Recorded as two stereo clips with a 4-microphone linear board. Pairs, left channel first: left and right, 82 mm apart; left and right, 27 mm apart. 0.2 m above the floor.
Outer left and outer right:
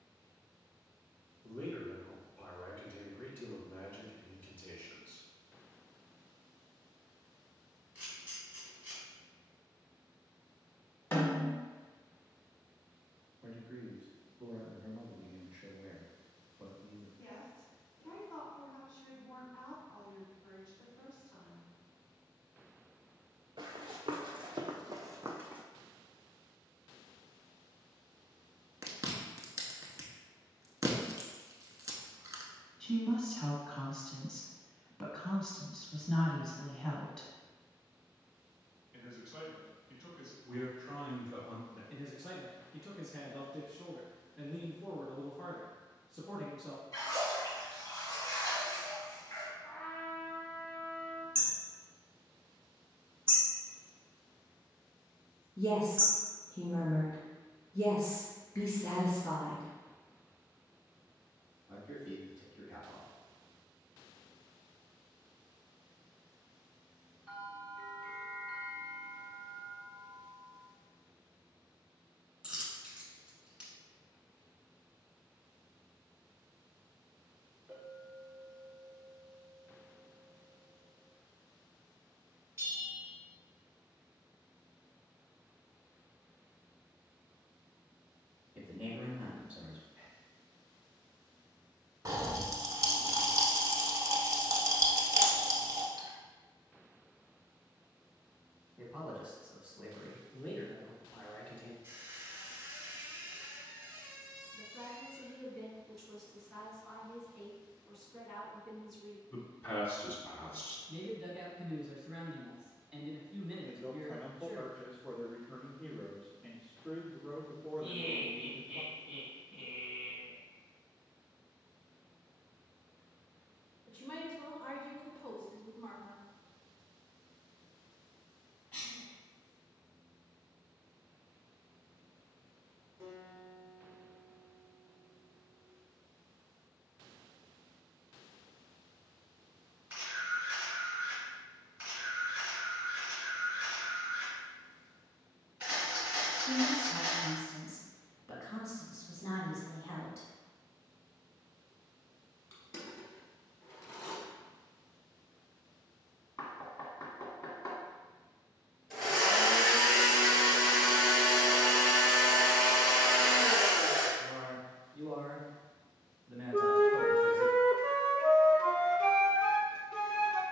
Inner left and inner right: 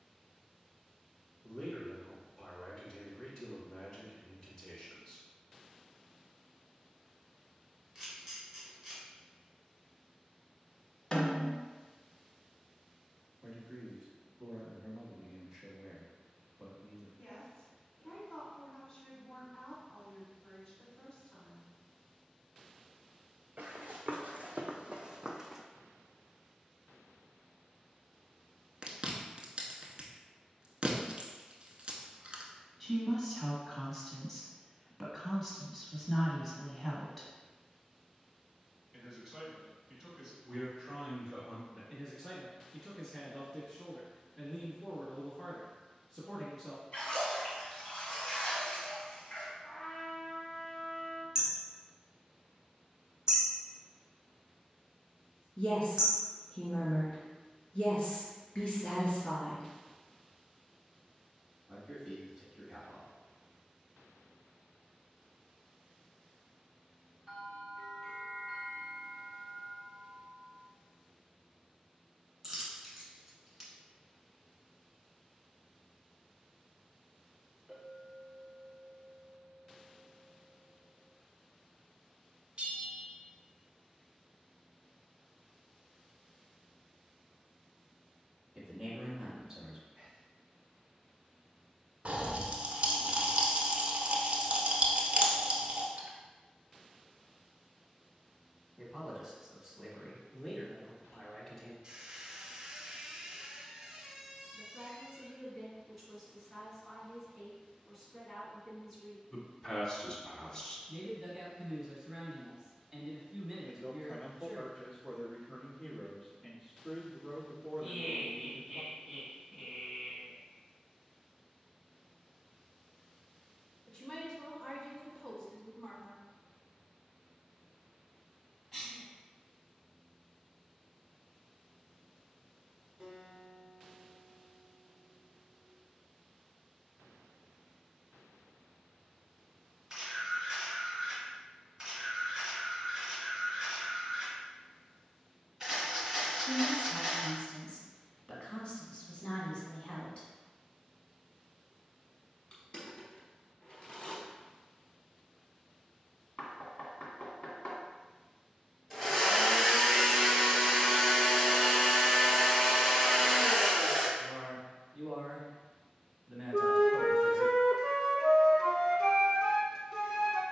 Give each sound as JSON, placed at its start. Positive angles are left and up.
{"t": 1.4, "sound": "a man speaking", "side_deg": 25, "distance_m": 1.8}
{"t": 8.0, "sound": "a camera shutter", "side_deg": -15, "distance_m": 1.6}
{"t": 11.1, "sound": "a snare drum", "side_deg": 30, "distance_m": 1.1}
{"t": 13.4, "sound": "a man speaking", "side_deg": -15, "distance_m": 1.0}
{"t": 17.2, "sound": "a woman speaking", "side_deg": 20, "distance_m": 1.4}
{"t": 23.6, "sound": "running footsteps", "side_deg": -75, "distance_m": 1.0}
{"t": 28.8, "sound": "chewing", "side_deg": -40, "distance_m": 0.6}
{"t": 32.8, "sound": "a woman speaking", "side_deg": 5, "distance_m": 1.1}
{"t": 38.9, "sound": "a man speaking", "side_deg": -10, "distance_m": 1.7}
{"t": 40.5, "sound": "a man speaking", "side_deg": -15, "distance_m": 1.4}
{"t": 41.9, "sound": "a man speaking", "side_deg": 0, "distance_m": 1.3}
{"t": 46.9, "sound": "a splash", "side_deg": 40, "distance_m": 1.4}
{"t": 49.6, "sound": "a trumpet", "side_deg": 20, "distance_m": 0.7}
{"t": 51.4, "sound": "hammering", "side_deg": -30, "distance_m": 1.0}
{"t": 55.6, "sound": "a woman speaking", "side_deg": 30, "distance_m": 1.8}
{"t": 61.7, "sound": "a man speaking", "side_deg": -5, "distance_m": 1.9}
{"t": 67.3, "sound": "a bell", "side_deg": -5, "distance_m": 1.7}
{"t": 72.4, "sound": "a dropped coin", "side_deg": -10, "distance_m": 1.0}
{"t": 77.7, "sound": "a clink", "side_deg": -15, "distance_m": 1.6}
{"t": 82.6, "sound": "a bell", "side_deg": -35, "distance_m": 1.2}
{"t": 88.5, "sound": "a man speaking", "side_deg": -15, "distance_m": 1.3}
{"t": 89.9, "sound": "whispering", "side_deg": -15, "distance_m": 1.1}
{"t": 92.0, "sound": "a pop", "side_deg": -45, "distance_m": 0.7}
{"t": 96.0, "sound": "a splash", "side_deg": -55, "distance_m": 0.8}
{"t": 98.8, "sound": "a man speaking", "side_deg": -15, "distance_m": 1.0}
{"t": 100.3, "sound": "a man speaking", "side_deg": 20, "distance_m": 1.0}
{"t": 101.8, "sound": "a squeak", "side_deg": -30, "distance_m": 0.7}
{"t": 104.5, "sound": "a woman speaking", "side_deg": 5, "distance_m": 2.0}
{"t": 109.3, "sound": "a man speaking", "side_deg": 25, "distance_m": 1.1}
{"t": 110.9, "sound": "a man speaking", "side_deg": -10, "distance_m": 1.1}
{"t": 113.6, "sound": "a man speaking", "side_deg": 10, "distance_m": 1.9}
{"t": 117.8, "sound": "laughter", "side_deg": -5, "distance_m": 1.7}
{"t": 123.9, "sound": "a woman speaking", "side_deg": 25, "distance_m": 1.1}
{"t": 128.7, "sound": "a cough", "side_deg": 20, "distance_m": 1.4}
{"t": 133.0, "sound": "a guitar", "side_deg": -35, "distance_m": 1.1}
{"t": 139.9, "sound": "a camera shutter", "side_deg": -15, "distance_m": 1.9}
{"t": 146.4, "sound": "a woman speaking", "side_deg": 40, "distance_m": 1.3}
{"t": 152.5, "sound": "crushing", "side_deg": 35, "distance_m": 1.1}
{"t": 156.4, "sound": "knocking", "side_deg": 35, "distance_m": 1.6}
{"t": 158.9, "sound": "a blender", "side_deg": 0, "distance_m": 1.6}
{"t": 164.2, "sound": "a man speaking", "side_deg": -25, "distance_m": 1.0}
{"t": 166.5, "sound": "a flute", "side_deg": 15, "distance_m": 0.8}